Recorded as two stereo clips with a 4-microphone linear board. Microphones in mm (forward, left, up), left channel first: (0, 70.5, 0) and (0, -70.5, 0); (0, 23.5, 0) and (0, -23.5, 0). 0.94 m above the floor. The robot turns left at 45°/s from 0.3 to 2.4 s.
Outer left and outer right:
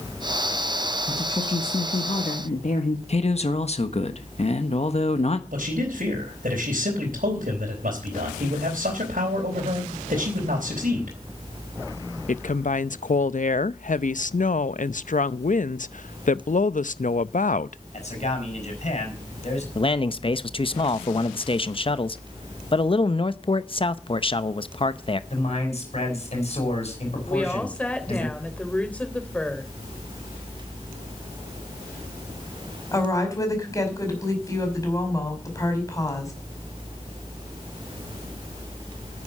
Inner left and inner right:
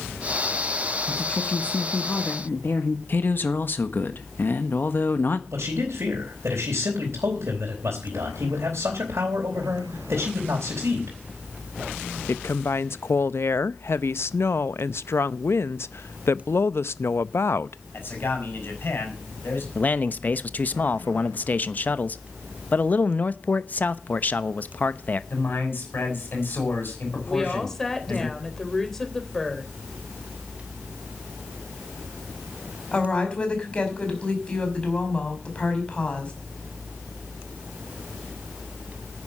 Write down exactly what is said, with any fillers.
The kitchen smoking harder and bearing. Potatoes are also good, and although not... But she did fear that if she simply told him that it must be done, he would have such a power over her that she could not succeed. It combines cold air, heavy snow, and strong winds that blow the snow about. At Sagami in Japan, there's... The landing space was too small for one of the station shuttles, but a little Northport-Southport shuttle was parked there. The mind spreads and soars in proportion. We all sat down at the roots of the fir. Arrived where they could get a good oblique view of the Duomo, the party paused.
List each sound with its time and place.
1.1 s a woman speaking: 160° left, 1.6 m; by 3.0 s 100° left, 1.6 m
3.1 s a man speaking: 50° left (ahead or behind), 1.3 m
5.5 s a man speaking: 70° right (ahead or behind), 4 m
12.3 s a woman speaking: 65° left (ahead or behind), 0.6 m
17.9 s a man speaking: 55° left (ahead or behind), 6 m
19.8 s a man speaking: 40° left (ahead or behind), 0.8 m
25.3 s a man speaking: 50° left (ahead or behind), 6.5 m
27.3 s a woman speaking: 10° left (ahead or behind), 3.5 m
32.9 s a woman speaking: 25° left (ahead or behind), 5 m